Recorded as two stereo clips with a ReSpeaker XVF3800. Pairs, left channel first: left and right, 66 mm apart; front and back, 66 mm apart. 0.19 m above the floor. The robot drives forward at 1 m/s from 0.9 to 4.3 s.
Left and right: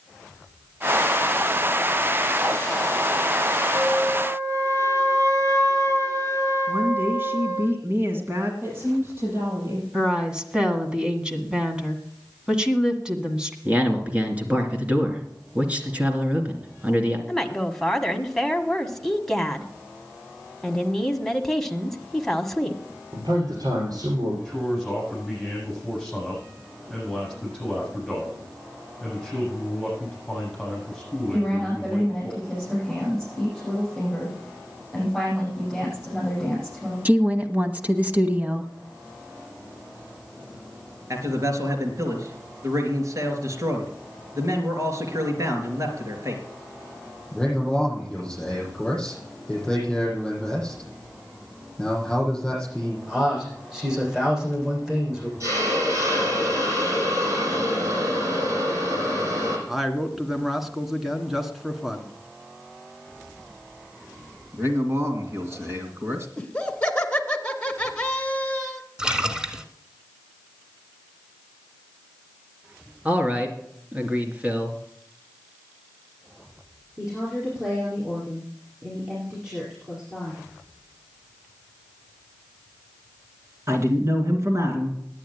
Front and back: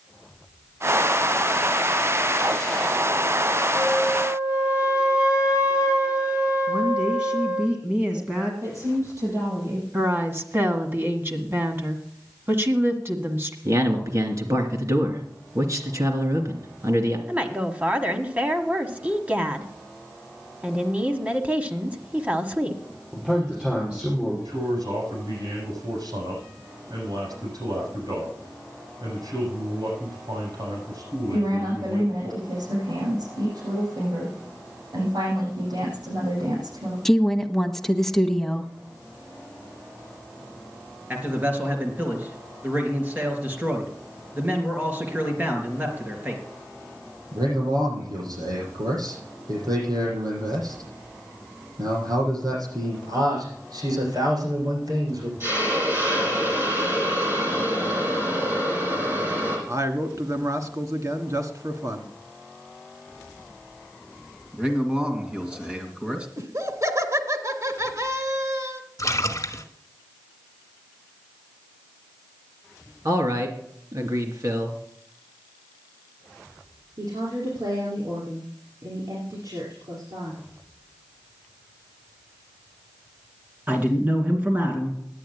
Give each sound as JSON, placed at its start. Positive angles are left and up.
{"t": 3.7, "sound": "a flute", "azimuth_deg": -100, "distance_m": 1.9}
{"t": 6.7, "sound": "a woman speaking", "azimuth_deg": -115, "distance_m": 1.9}
{"t": 8.6, "sound": "a woman speaking", "azimuth_deg": -140, "distance_m": 5.5}
{"t": 9.9, "sound": "a woman speaking", "azimuth_deg": -160, "distance_m": 1.8}
{"t": 13.7, "sound": "a man speaking", "azimuth_deg": -155, "distance_m": 2.5}
{"t": 17.3, "sound": "a woman speaking", "azimuth_deg": 165, "distance_m": 1.2}
{"t": 23.1, "sound": "a man speaking", "azimuth_deg": -105, "distance_m": 5.5}
{"t": 24.4, "sound": "a man speaking", "azimuth_deg": 180, "distance_m": 7.5}
{"t": 31.3, "sound": "a woman speaking", "azimuth_deg": 180, "distance_m": 8.0}
{"t": 37.0, "sound": "a woman speaking", "azimuth_deg": -80, "distance_m": 1.0}
{"t": 41.1, "sound": "a man speaking", "azimuth_deg": -120, "distance_m": 3.5}
{"t": 47.3, "sound": "a man speaking", "azimuth_deg": 170, "distance_m": 8.5}
{"t": 53.1, "sound": "a man speaking", "azimuth_deg": -175, "distance_m": 7.0}
{"t": 55.4, "sound": "a hiss", "azimuth_deg": -130, "distance_m": 7.5}
{"t": 59.7, "sound": "a man speaking", "azimuth_deg": -175, "distance_m": 1.6}
{"t": 64.5, "sound": "a man speaking", "azimuth_deg": -115, "distance_m": 2.0}
{"t": 66.4, "sound": "laughter", "azimuth_deg": 165, "distance_m": 1.9}
{"t": 69.0, "sound": "a splash", "azimuth_deg": -15, "distance_m": 1.1}
{"t": 73.0, "sound": "a man speaking", "azimuth_deg": -155, "distance_m": 2.5}
{"t": 77.0, "sound": "a woman speaking", "azimuth_deg": -170, "distance_m": 4.0}
{"t": 83.7, "sound": "a man speaking", "azimuth_deg": -120, "distance_m": 2.5}